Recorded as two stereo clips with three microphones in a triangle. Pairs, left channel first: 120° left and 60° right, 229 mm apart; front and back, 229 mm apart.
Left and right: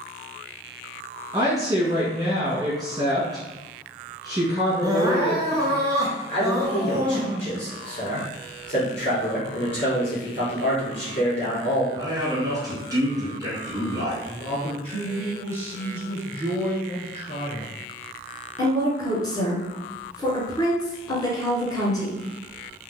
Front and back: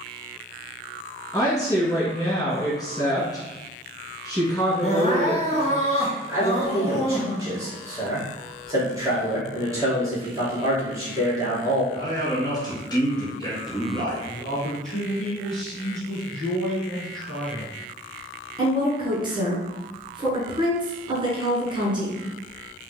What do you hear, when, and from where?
1.3 s a woman speaking: 30° right, 1.1 m
4.8 s crying: straight ahead, 0.8 m
6.3 s a man speaking: 110° left, 1.9 m
11.9 s a man speaking: 25° right, 1.4 m
14.3 s a man speaking: 90° right, 2.0 m
18.6 s a woman speaking: 160° left, 1.2 m